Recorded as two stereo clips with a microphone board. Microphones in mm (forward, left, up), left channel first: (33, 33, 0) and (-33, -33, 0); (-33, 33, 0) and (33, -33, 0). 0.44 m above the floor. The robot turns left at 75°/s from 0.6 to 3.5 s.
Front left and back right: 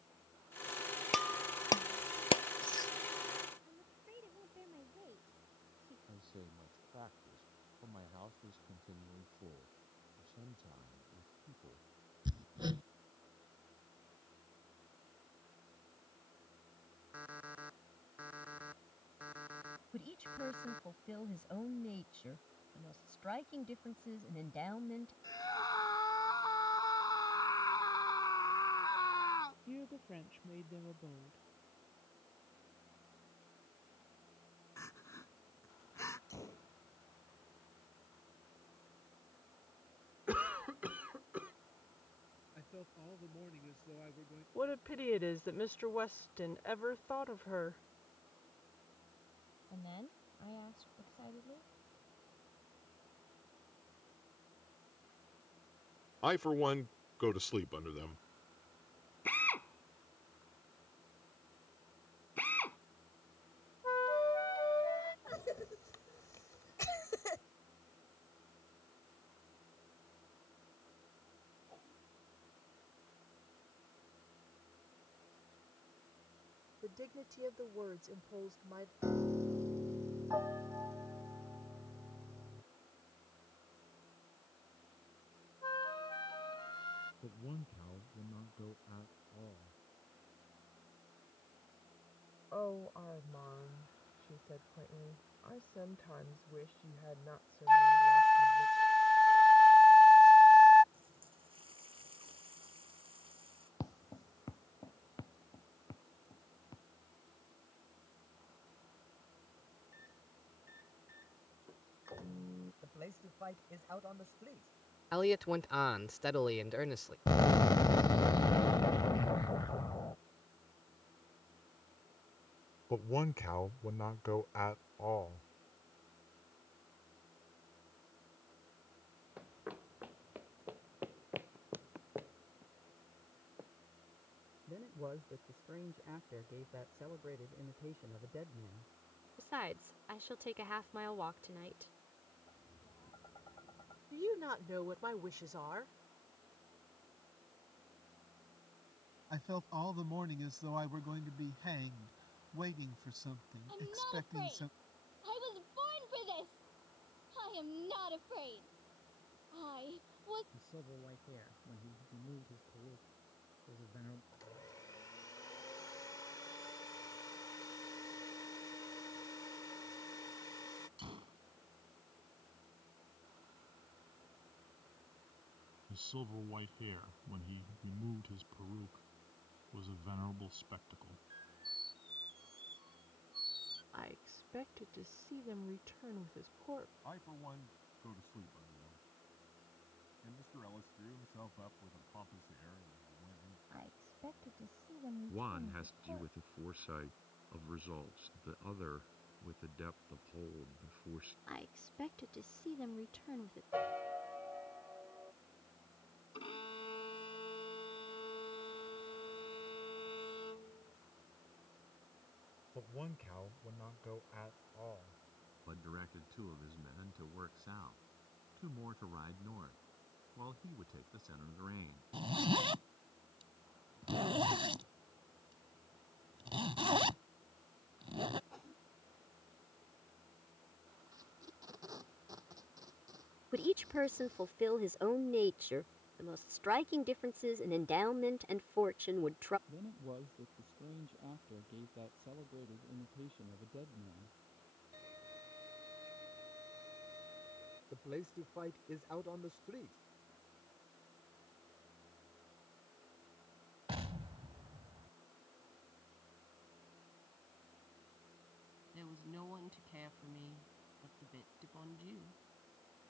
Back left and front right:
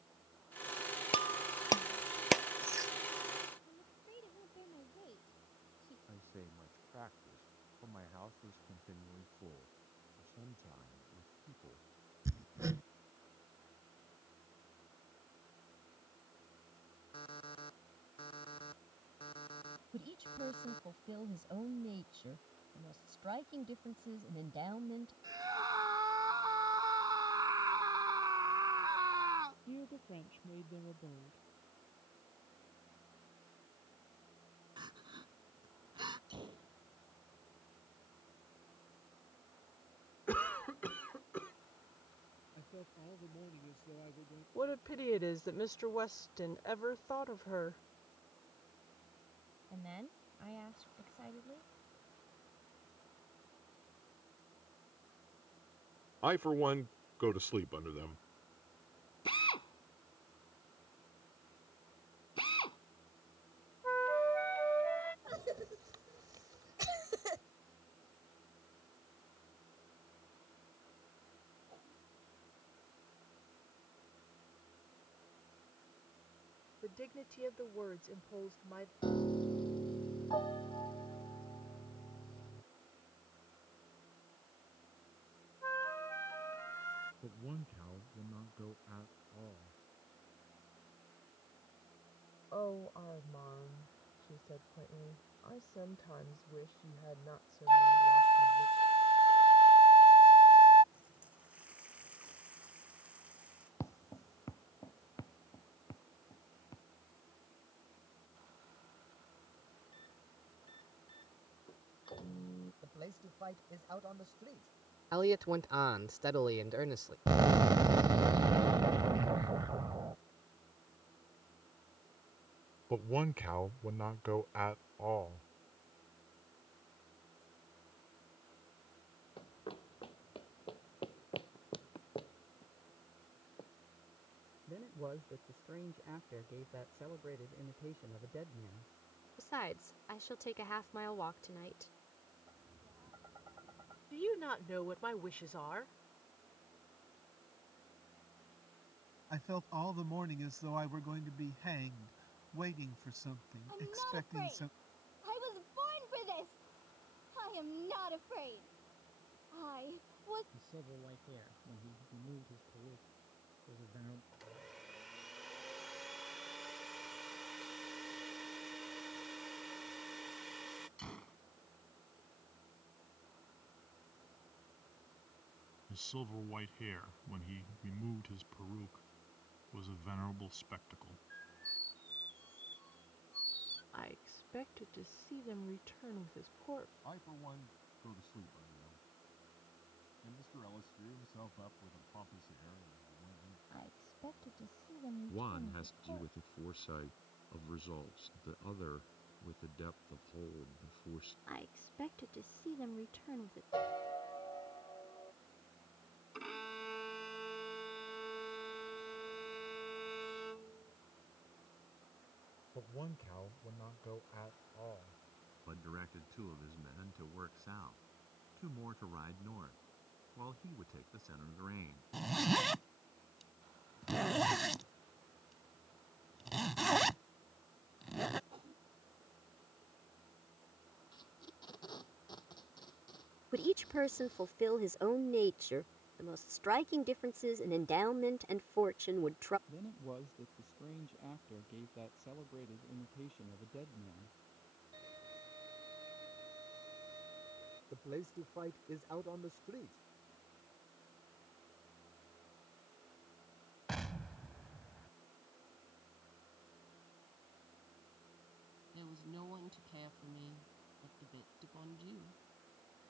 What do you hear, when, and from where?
1.1 s breaking glass: 135° left; by 2.9 s straight ahead
3.6 s a woman speaking: 160° left
6.1 s a man speaking: 110° right
12.2 s hammering: 100° right
17.1 s an alarm clock: 150° left
19.9 s a woman speaking: 30° right
25.2 s a scream: straight ahead
29.7 s a woman speaking: 130° left
34.8 s crying: 15° right
36.3 s a gunshot: 10° right
40.3 s a cough: straight behind
42.5 s a man speaking: 125° left
44.5 s a woman speaking: 105° left
49.7 s a woman speaking: 35° left
56.2 s a man speaking: 40° right
59.2 s a drill: 115° left
63.8 s a flute: 65° left
65.2 s a cough: 5° right
71.7 s a whoosh: 50° right
76.8 s a woman speaking: 155° right
79.0 s a piano: 165° left
85.6 s a flute: 75° left
87.2 s a man speaking: 30° left
92.5 s a woman speaking: 115° left
97.7 s a flute: 45° right
100.9 s a running tap: 120° right
103.8 s footsteps: 85° left; by 106.8 s 90° left
109.9 s a microwave: 160° left
112.8 s a man speaking: 80° right
115.1 s a man speaking: 45° right
117.3 s an explosion: straight ahead
122.9 s a man speaking: 15° left
129.4 s running footsteps: 150° left; by 133.7 s 160° left
134.7 s a man speaking: 90° right
139.4 s a woman speaking: 170° left
142.5 s tapping: 10° left
144.1 s a woman speaking: 155° right
149.3 s a man speaking: 95° right
153.7 s a shout: 105° right
160.5 s a man speaking: 5° right
164.3 s a blender: 45° left
171.0 s a gunshot: 145° right
175.9 s a man speaking: 140° right
181.3 s a squeak: 155° right
183.9 s a woman speaking: 175° right
187.0 s a man speaking: 110° left
193.7 s a woman speaking: 170° left
195.3 s a man speaking: 150° left
201.5 s a woman speaking: 105° left
203.7 s a piano: 160° left
206.3 s a violin: 45° left
212.8 s a man speaking: 120° left
215.7 s a man speaking: 95° right
222.1 s a zipper: 135° right
228.5 s a whoosh: 45° right
231.1 s tape being pulled: 175° left
233.5 s a woman speaking: 85° right
239.7 s a man speaking: 130° right
244.9 s a violin: 85° right
247.9 s a man speaking: 65° right
253.9 s an explosion: 140° right
258.9 s a woman speaking: 65° right